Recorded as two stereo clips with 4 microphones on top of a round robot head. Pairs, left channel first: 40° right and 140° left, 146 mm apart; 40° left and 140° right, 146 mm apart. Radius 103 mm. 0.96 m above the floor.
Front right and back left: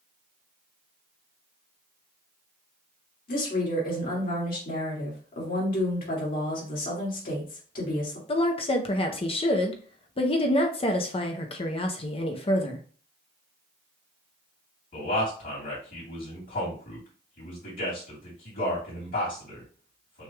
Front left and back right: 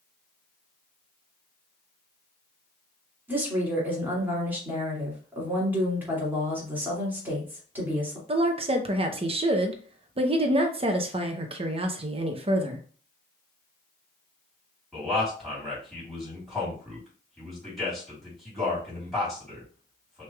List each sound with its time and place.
3.3 s a woman speaking: 65° right, 2.5 m
8.3 s a woman speaking: 90° right, 0.8 m
14.9 s a man speaking: 50° right, 3 m